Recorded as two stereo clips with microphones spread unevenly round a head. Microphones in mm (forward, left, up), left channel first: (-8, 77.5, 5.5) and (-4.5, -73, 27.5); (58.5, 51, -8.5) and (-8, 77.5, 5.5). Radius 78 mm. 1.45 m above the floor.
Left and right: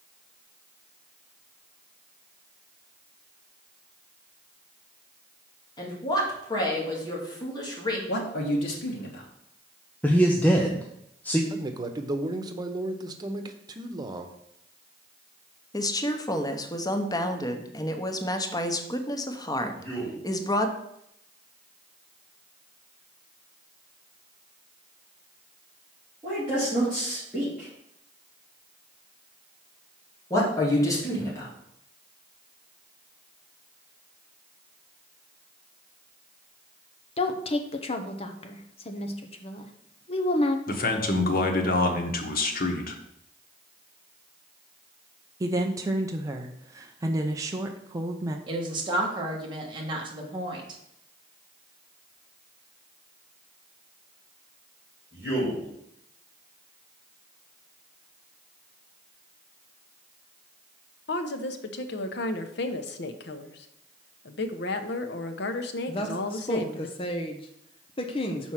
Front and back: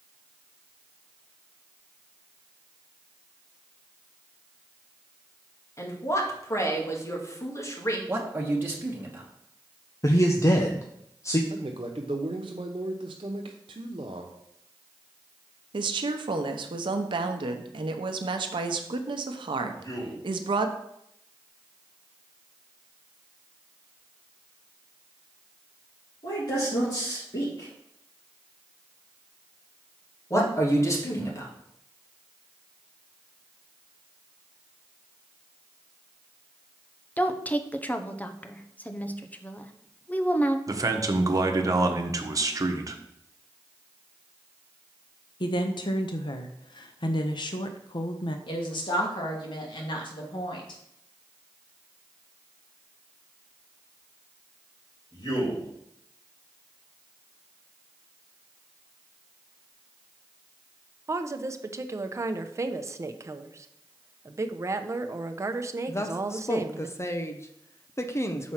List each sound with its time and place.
5.8 s a woman speaking: 25° left, 2 m
8.1 s a man speaking: 95° left, 1.3 m
10.0 s a man speaking: 15° left, 0.7 m
11.5 s a man speaking: 155° right, 0.8 m
15.7 s a woman speaking: 155° left, 0.9 m
19.8 s a man speaking: 10° left, 3.5 m
26.2 s a woman speaking: 5° right, 3 m
30.3 s a man speaking: 20° left, 2.5 m
37.2 s a woman speaking: 40° left, 0.9 m
40.7 s a man speaking: 115° left, 1.2 m
45.4 s a woman speaking: 15° right, 0.6 m
48.5 s a woman speaking: 25° right, 1.5 m
55.1 s a man speaking: 5° right, 4.5 m
61.1 s a woman speaking: 110° left, 0.8 m
65.9 s a woman speaking: 30° left, 0.8 m